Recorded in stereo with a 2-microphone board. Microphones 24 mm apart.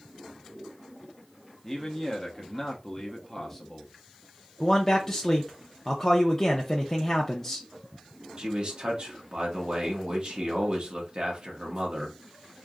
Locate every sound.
1.6 s a man speaking: 10° left (ahead or behind), 0.9 m
4.6 s a man speaking: 15° left (ahead or behind), 0.7 m
8.4 s a man speaking: 45° right (ahead or behind), 1.5 m